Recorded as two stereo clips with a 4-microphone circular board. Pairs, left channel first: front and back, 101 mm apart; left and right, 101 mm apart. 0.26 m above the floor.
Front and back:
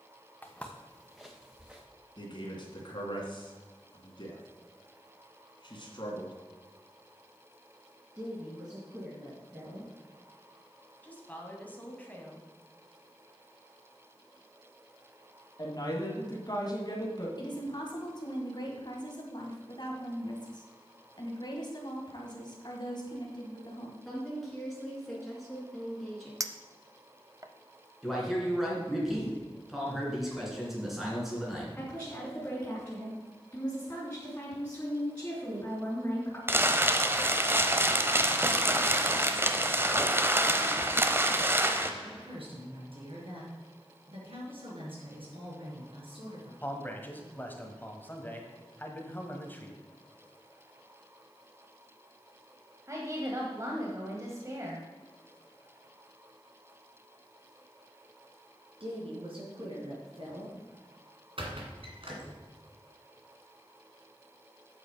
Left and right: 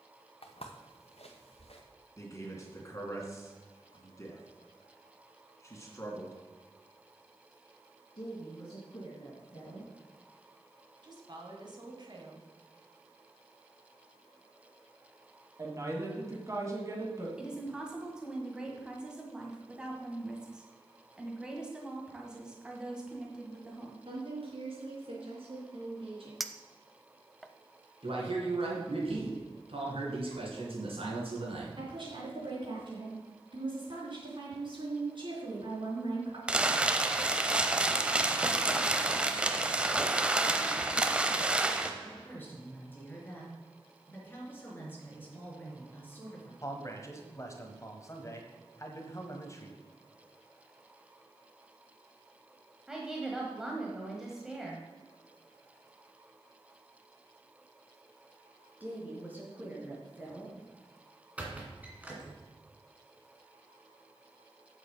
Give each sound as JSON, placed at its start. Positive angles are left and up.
{"t": 0.4, "sound": "footsteps", "azimuth_deg": 70, "distance_m": 1.3}
{"t": 2.2, "sound": "a man speaking", "azimuth_deg": 35, "distance_m": 2.5}
{"t": 8.2, "sound": "a woman speaking", "azimuth_deg": 125, "distance_m": 2.5}
{"t": 11.0, "sound": "a woman speaking", "azimuth_deg": -70, "distance_m": 2.0}
{"t": 15.6, "sound": "a woman speaking", "azimuth_deg": -40, "distance_m": 2.0}
{"t": 17.4, "sound": "a woman speaking", "azimuth_deg": -10, "distance_m": 1.9}
{"t": 24.1, "sound": "a woman speaking", "azimuth_deg": -85, "distance_m": 4.0}
{"t": 26.4, "sound": "a clink", "azimuth_deg": 180, "distance_m": 0.5}
{"t": 28.0, "sound": "a man speaking", "azimuth_deg": -90, "distance_m": 3.5}
{"t": 31.8, "sound": "a woman speaking", "azimuth_deg": -75, "distance_m": 3.5}
{"t": 36.5, "sound": "crumpling", "azimuth_deg": -155, "distance_m": 0.7}
{"t": 42.0, "sound": "a woman speaking", "azimuth_deg": 160, "distance_m": 3.5}
{"t": 46.6, "sound": "a man speaking", "azimuth_deg": 60, "distance_m": 1.3}
{"t": 52.9, "sound": "a woman speaking", "azimuth_deg": -170, "distance_m": 1.5}
{"t": 58.8, "sound": "a woman speaking", "azimuth_deg": -160, "distance_m": 3.5}
{"t": 61.4, "sound": "a squeak", "azimuth_deg": -165, "distance_m": 2.0}